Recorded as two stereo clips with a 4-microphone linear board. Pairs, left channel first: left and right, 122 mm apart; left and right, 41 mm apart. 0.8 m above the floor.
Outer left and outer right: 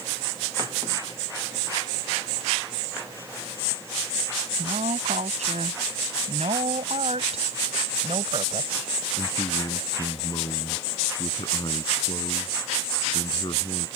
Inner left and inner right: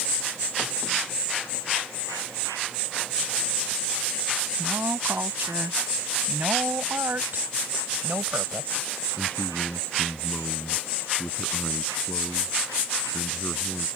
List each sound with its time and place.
4.6 s a woman speaking: 75° right (ahead or behind); by 8.8 s 50° right (ahead or behind)
9.2 s a man speaking: 40° left (ahead or behind)